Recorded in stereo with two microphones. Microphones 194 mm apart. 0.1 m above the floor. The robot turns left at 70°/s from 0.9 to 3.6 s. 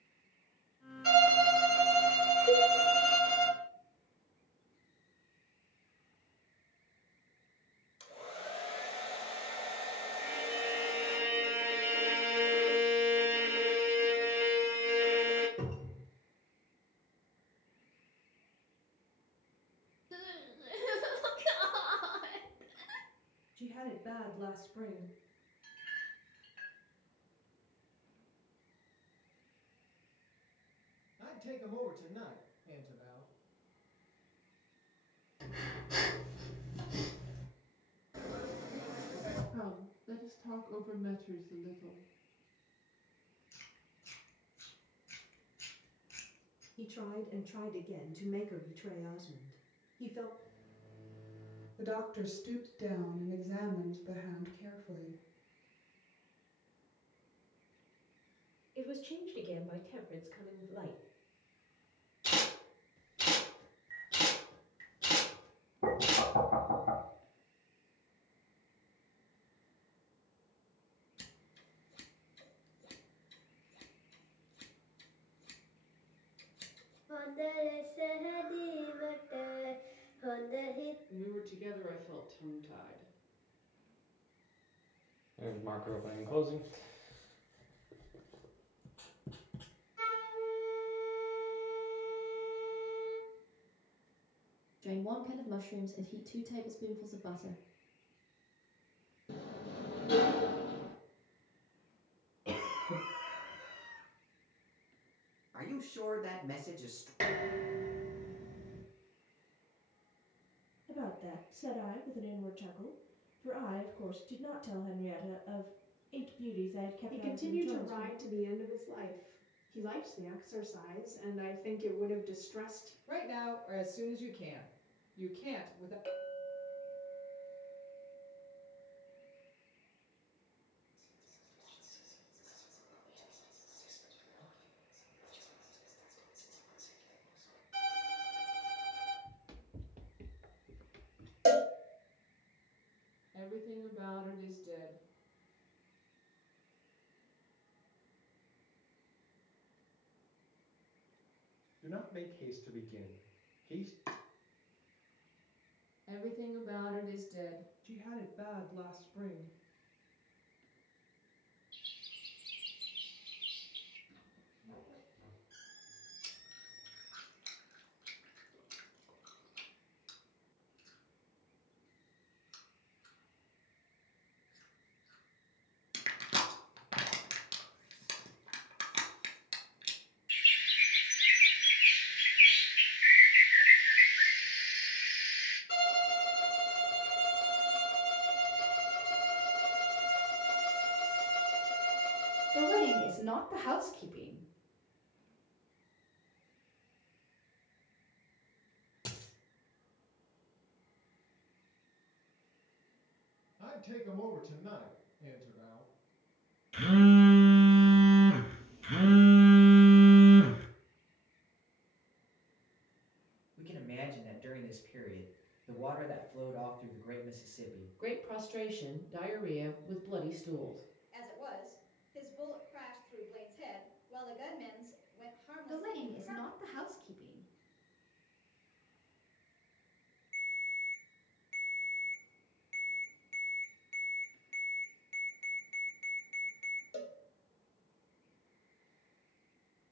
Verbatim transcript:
She had it bad last spring. I'd take them over tonight, Aunt Val. Come, let us talk over matters a little. He tried and tried again to make her betray Osmond. He felt... The doctor stooped down and examined the hand carefully. It was changed again by Temperance coming with light. When we were together, I felt tongue-tied. There's marker opening and closing. Drain one can of mushrooms and heat two tablespoonfuls of butter. Are you sure that message is... About that, said I, with an inward chuckle, for I, of course, did not tell Henrietta of eight beauties I had kept out of Saint John's. He continued to ride to the end of his life. He liked the exercise, and I think it would have distressed... Right now, or as soon as you can. You can't without... Everything about it is dead. Do not make haste to begin. Haste... Everything about it is dead. She had it bad last spring. The wedding is not the housekeeping. I'd take them over tonight, Aunt Val. We can imagine that during this period, the water that flowed off through the Great Mississippi... Great prostration, diarrhea, with bloody stools. As it was, his bullet crashed through Blaine's head, while the gunman's went harmlessly... The wedding is not the housekeeping.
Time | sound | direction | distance
1.0 | a violin | straight ahead | 2 m
2.5 | a cowbell | 35° left (ahead or behind) | 0.6 m
8.0 | a hair dryer | 30° left (ahead or behind) | 0.7 m
10.2 | a violin | 10° right (ahead or behind) | 0.6 m
15.6 | a cupboard door | 45° right (ahead or behind) | 1.4 m
20.1 | crying | 20° right (ahead or behind) | 0.7 m
23.6 | a woman speaking | 10° left (ahead or behind) | 1.7 m
25.6 | a clink | 50° right (ahead or behind) | 1.7 m
31.2 | a man speaking | 35° right (ahead or behind) | 1.3 m
35.4 | breathing | 5° left (ahead or behind) | 1.8 m
38.1 | frying | 20° right (ahead or behind) | 0.8 m
39.5 | a woman speaking | 15° right (ahead or behind) | 1.4 m
43.5 | chewing | 15° left (ahead or behind) | 0.8 m
46.8 | a woman speaking | 5° left (ahead or behind) | 1.3 m
50.4 | a microwave | 45° right (ahead or behind) | 1.4 m
51.8 | a woman speaking | 20° right (ahead or behind) | 1.7 m
58.8 | a woman speaking | 40° right (ahead or behind) | 1.9 m
62.2 | a camera shutter | 20° right (ahead or behind) | 1.7 m
65.8 | knocking | 60° right (ahead or behind) | 1.7 m
71.2 | scissors | 70° left (ahead or behind) | 0.7 m
77.1 | singing | 15° left (ahead or behind) | 1.1 m
81.1 | a woman speaking | 30° left (ahead or behind) | 1.4 m
85.4 | writing | 10° left (ahead or behind) | 0.7 m
90.0 | a flute | 20° left (ahead or behind) | 1.5 m
94.8 | a woman speaking | 20° right (ahead or behind) | 1.4 m
99.3 | a sliding door | 70° left (ahead or behind) | 0.5 m
102.5 | a cough | 25° right (ahead or behind) | 1.9 m
105.5 | a man speaking | 20° right (ahead or behind) | 1.1 m
107.2 | dishes clattering | 40° right (ahead or behind) | 1.2 m
110.9 | a woman speaking | 20° left (ahead or behind) | 1.9 m
117.1 | a woman speaking | 20° right (ahead or behind) | 1.6 m
123.1 | a woman speaking | 15° left (ahead or behind) | 1.7 m
126.0 | a clink | 30° left (ahead or behind) | 1.4 m
131.0 | whispering | 30° left (ahead or behind) | 1.5 m
137.7 | a violin | 15° right (ahead or behind) | 1.4 m
139.2 | running footsteps | 10° right (ahead or behind) | 0.7 m
141.4 | a cowbell | 60° right (ahead or behind) | 0.8 m
143.3 | a woman speaking | 25° right (ahead or behind) | 1.2 m
151.8 | a man speaking | 15° left (ahead or behind) | 1.6 m
154.1 | chopping | 15° left (ahead or behind) | 0.6 m
156.1 | a woman speaking | 20° right (ahead or behind) | 1.1 m
157.8 | a woman speaking | 5° left (ahead or behind) | 1.4 m
161.7 | a bird | 25° right (ahead or behind) | 0.5 m
164.1 | a squeak | 65° right (ahead or behind) | 1.6 m
166.2 | chewing | 50° right (ahead or behind) | 1.2 m
170.1 | chewing | 20° left (ahead or behind) | 1.7 m
175.9 | crushing | 35° right (ahead or behind) | 0.7 m
180.3 | a bird | 80° right | 0.9 m
185.7 | a violin | 65° left (ahead or behind) | 1.1 m
192.5 | a woman speaking | 5° left (ahead or behind) | 1.8 m
199.1 | a dropped coin | 20° left (ahead or behind) | 0.6 m
203.6 | a man speaking | 25° right (ahead or behind) | 1.8 m
206.7 | a phone buzzing | 35° right (ahead or behind) | 0.6 m
213.6 | a man speaking | 10° right (ahead or behind) | 1.9 m
218.0 | a woman speaking | 20° right (ahead or behind) | 1.6 m
221.1 | a woman speaking | centre (ahead or behind) | 1.9 m
225.7 | a woman speaking | centre (ahead or behind) | 1.2 m
230.3 | a ringtone | 40° right (ahead or behind) | 1.0 m
236.9 | a cowbell | 80° left | 0.5 m